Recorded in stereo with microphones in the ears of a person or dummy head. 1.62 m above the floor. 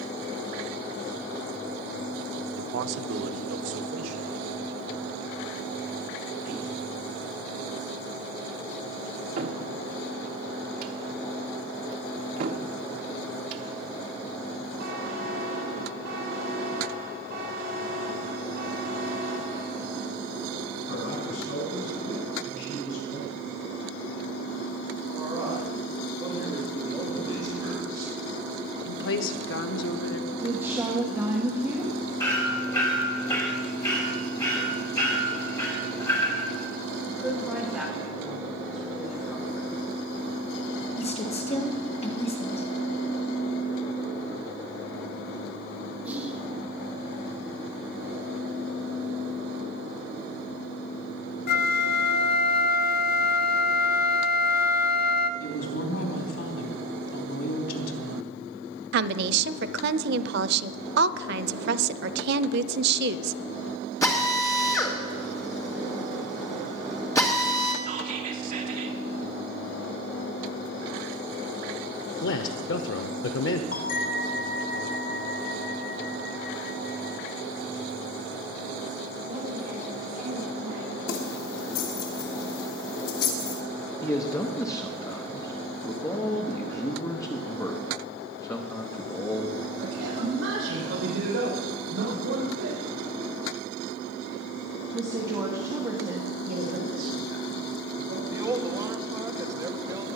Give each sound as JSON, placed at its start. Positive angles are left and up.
{"t": 2.6, "sound": "a man speaking", "side_deg": -75, "distance_m": 0.7}
{"t": 9.4, "sound": "a cupboard door", "side_deg": -50, "distance_m": 1.2}
{"t": 14.8, "sound": "a buzzer", "side_deg": -60, "distance_m": 8.0}
{"t": 20.9, "sound": "a man speaking", "side_deg": 85, "distance_m": 6.0}
{"t": 25.1, "sound": "a man speaking", "side_deg": -20, "distance_m": 5.5}
{"t": 28.9, "sound": "a woman speaking", "side_deg": 70, "distance_m": 1.2}
{"t": 30.3, "sound": "a woman speaking", "side_deg": -15, "distance_m": 1.7}
{"t": 32.2, "sound": "hammering", "side_deg": 20, "distance_m": 5.0}
{"t": 37.0, "sound": "a woman speaking", "side_deg": 0, "distance_m": 6.5}
{"t": 41.0, "sound": "a woman speaking", "side_deg": 35, "distance_m": 1.8}
{"t": 46.0, "sound": "whispering", "side_deg": -10, "distance_m": 3.0}
{"t": 51.5, "sound": "a flute", "side_deg": 60, "distance_m": 0.5}
{"t": 55.4, "sound": "a woman speaking", "side_deg": 85, "distance_m": 3.0}
{"t": 58.9, "sound": "a woman speaking", "side_deg": -65, "distance_m": 0.6}
{"t": 64.0, "sound": "a drill", "side_deg": 15, "distance_m": 2.0}
{"t": 67.8, "sound": "whispering", "side_deg": -50, "distance_m": 2.0}
{"t": 72.2, "sound": "a man speaking", "side_deg": 75, "distance_m": 0.8}
{"t": 73.7, "sound": "a bell", "side_deg": 45, "distance_m": 1.3}
{"t": 79.2, "sound": "a woman speaking", "side_deg": -55, "distance_m": 5.0}
{"t": 81.1, "sound": "keys jangling", "side_deg": 60, "distance_m": 1.6}
{"t": 84.0, "sound": "a man speaking", "side_deg": 15, "distance_m": 1.0}
{"t": 89.8, "sound": "a man speaking", "side_deg": -85, "distance_m": 7.0}
{"t": 94.9, "sound": "a woman speaking", "side_deg": -20, "distance_m": 1.5}
{"t": 96.4, "sound": "a man speaking", "side_deg": -60, "distance_m": 8.0}
{"t": 98.3, "sound": "a woman speaking", "side_deg": -20, "distance_m": 1.7}